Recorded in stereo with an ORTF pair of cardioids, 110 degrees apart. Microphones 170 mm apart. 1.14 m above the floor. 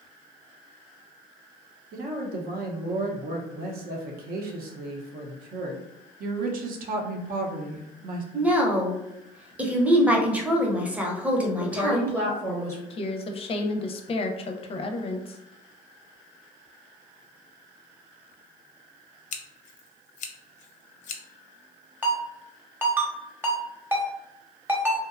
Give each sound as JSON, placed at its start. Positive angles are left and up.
{"t": 1.9, "sound": "a man speaking", "azimuth_deg": -70, "distance_m": 0.7}
{"t": 6.2, "sound": "a woman speaking", "azimuth_deg": -60, "distance_m": 0.6}
{"t": 8.3, "sound": "a woman speaking", "azimuth_deg": -10, "distance_m": 0.7}
{"t": 11.6, "sound": "a woman speaking", "azimuth_deg": -20, "distance_m": 0.9}
{"t": 12.9, "sound": "a woman speaking", "azimuth_deg": 35, "distance_m": 0.5}
{"t": 19.3, "sound": "scissors", "azimuth_deg": 45, "distance_m": 0.5}
{"t": 22.0, "sound": "a ringtone", "azimuth_deg": -15, "distance_m": 0.8}